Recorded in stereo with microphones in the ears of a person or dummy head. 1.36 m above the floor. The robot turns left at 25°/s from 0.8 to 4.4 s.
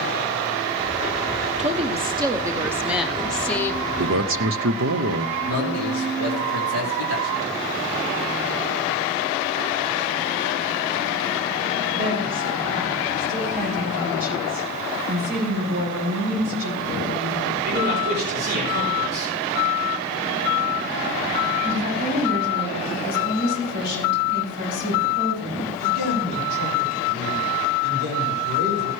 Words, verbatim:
Toby was still a vigorous man, save... Well, that's Mister Bull. Not least was the Princess Hitachi. There, still counting furnitures, and sitting the wall on William's gently. We do not wish to see a conference. And if I really heard later, it was only sufficient to pay for a suit of clothing. Again, we tried to get rid, and then brave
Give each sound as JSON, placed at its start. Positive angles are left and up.
{"t": 1.6, "sound": "a woman speaking", "azimuth_deg": -140, "distance_m": 0.6}
{"t": 4.0, "sound": "a man speaking", "side_deg": -65, "distance_m": 0.7}
{"t": 5.4, "sound": "a man speaking", "side_deg": -80, "distance_m": 3.5}
{"t": 11.9, "sound": "a woman speaking", "side_deg": -90, "distance_m": 6.5}
{"t": 17.6, "sound": "a man speaking", "side_deg": -85, "distance_m": 3.5}
{"t": 21.6, "sound": "a woman speaking", "side_deg": -45, "distance_m": 7.5}
{"t": 25.8, "sound": "a woman speaking", "side_deg": -80, "distance_m": 4.0}